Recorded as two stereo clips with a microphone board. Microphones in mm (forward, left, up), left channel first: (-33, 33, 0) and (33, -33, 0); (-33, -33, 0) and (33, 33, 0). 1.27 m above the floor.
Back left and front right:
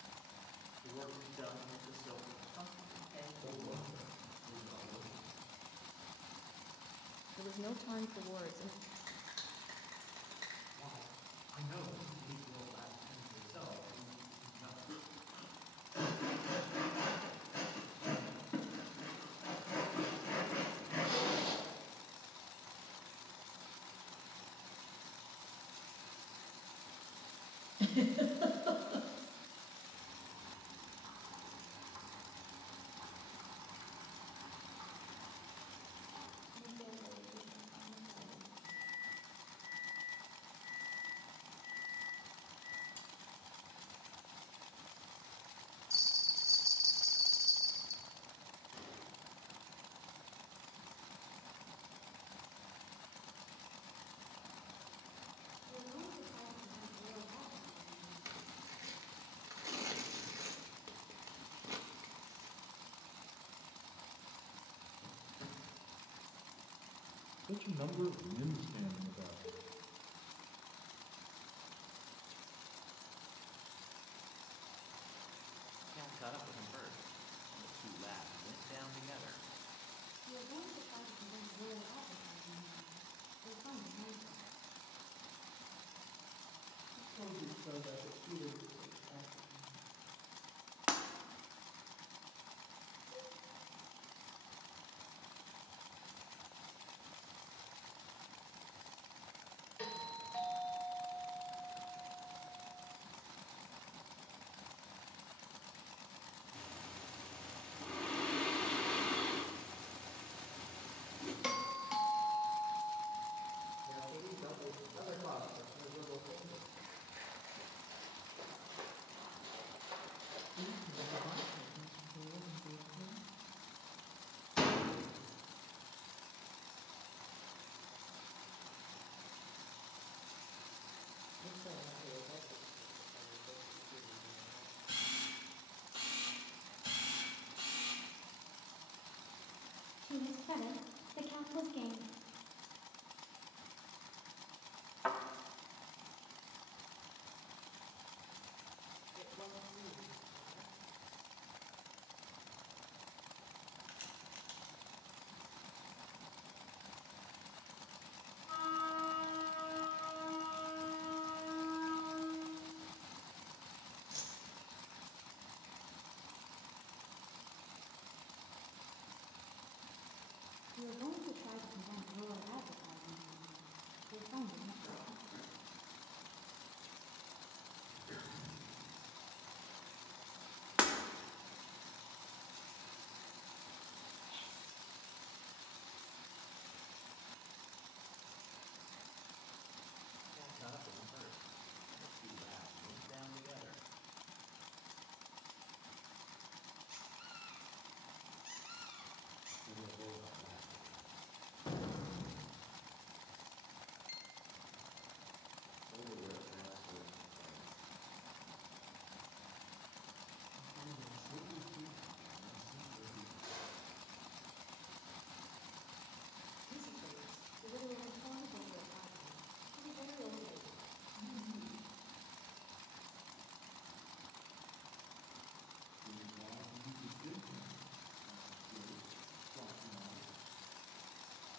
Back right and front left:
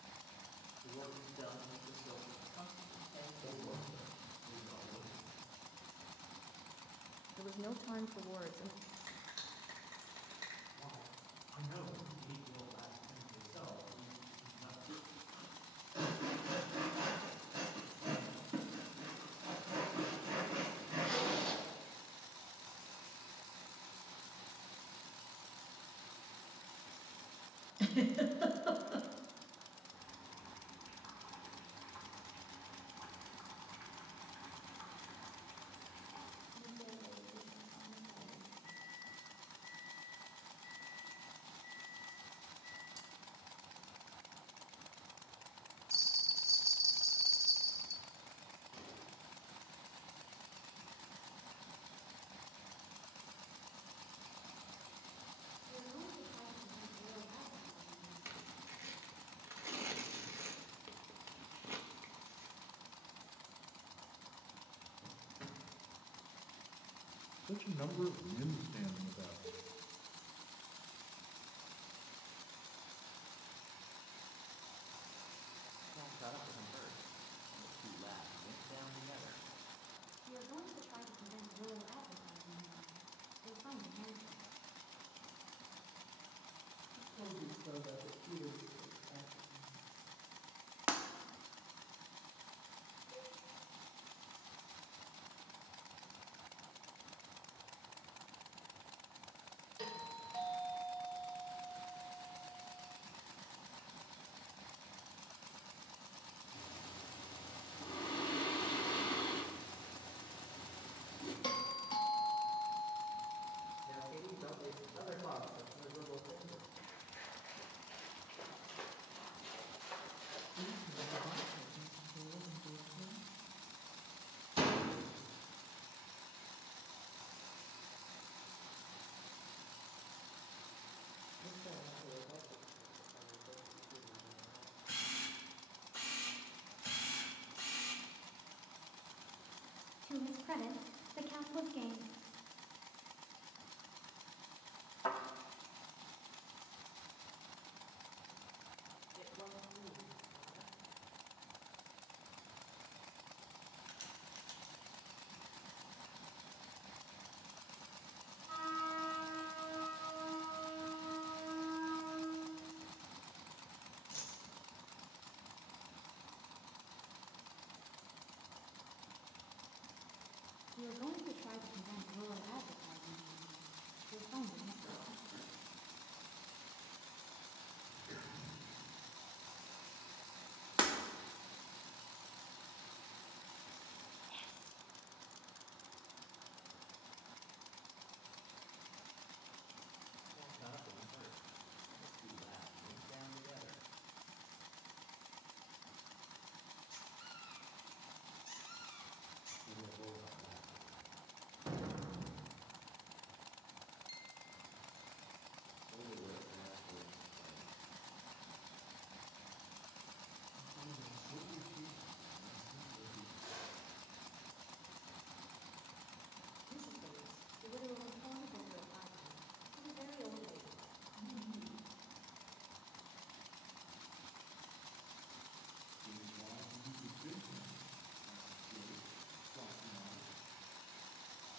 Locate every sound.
0.8 s a man speaking: 140° right, 1.5 m
3.4 s a man speaking: 55° right, 2.5 m
7.4 s a woman speaking: 170° left, 0.5 m
8.8 s a finger snap: straight ahead, 1.6 m
10.7 s a man speaking: 155° right, 3 m
14.9 s sawing: 75° left, 2.5 m
21.0 s a zipper: 145° left, 2 m
27.8 s a giggle: 40° right, 1.1 m
29.9 s boiling: 20° right, 3 m
36.5 s a woman speaking: 150° right, 3.5 m
38.6 s a microwave: 50° left, 4 m
43.0 s cutlery clinking: 75° left, 0.6 m
45.9 s a bell: straight ahead, 0.5 m
48.7 s a gunshot: 45° left, 2.5 m
55.7 s a woman speaking: 20° left, 2.5 m
58.2 s tearing paper: 5° right, 0.6 m
65.0 s a drawer: 125° left, 1.4 m
67.5 s a man speaking: 65° right, 0.8 m
69.4 s a cowbell: 90° left, 2 m
76.0 s a man speaking: 50° left, 0.8 m
80.3 s a woman speaking: 130° left, 1.4 m
87.0 s a woman speaking: 25° left, 1.8 m
90.9 s breaking glass: 5° left, 0.8 m
93.1 s a cowbell: 125° left, 1.5 m
99.8 s a doorbell: 65° left, 1.5 m
106.5 s breathing: 150° right, 0.9 m
111.4 s a doorbell: 125° right, 0.7 m
113.8 s a man speaking: 70° right, 2.5 m
116.8 s footsteps: 110° right, 1.3 m; by 121.6 s 45° right, 3 m
120.6 s a woman speaking: 100° left, 1.1 m
124.6 s a door slam: 55° left, 1.5 m
131.4 s a man speaking: 150° right, 1.1 m
134.9 s a camera shutter: 70° right, 2.5 m
140.0 s a woman speaking: 120° left, 1.1 m
145.0 s a thud: 140° right, 2.5 m
149.2 s a woman speaking: 170° right, 1.9 m
153.9 s a crack: 20° left, 1.0 m
158.4 s a flute: 85° left, 3.5 m
164.1 s a dropped coin: 80° right, 1.6 m
170.8 s a woman speaking: 45° right, 0.8 m
174.8 s a cough: 90° left, 2.5 m
180.8 s breaking glass: 25° left, 1.0 m
184.3 s whispering: 55° right, 1.0 m
190.3 s a man speaking: 125° right, 2.5 m
196.9 s a squeak: 125° right, 3 m
199.7 s a man speaking: 100° right, 1.2 m
201.7 s an explosion: 95° left, 0.5 m
204.1 s a clink: 15° left, 0.6 m
205.8 s a man speaking: 55° left, 4 m
210.6 s a man speaking: straight ahead, 2 m
213.4 s a gunshot: 90° left, 3 m
216.7 s a woman speaking: 145° left, 2 m
221.2 s laughter: 35° left, 2 m
226.1 s a man speaking: 25° right, 2 m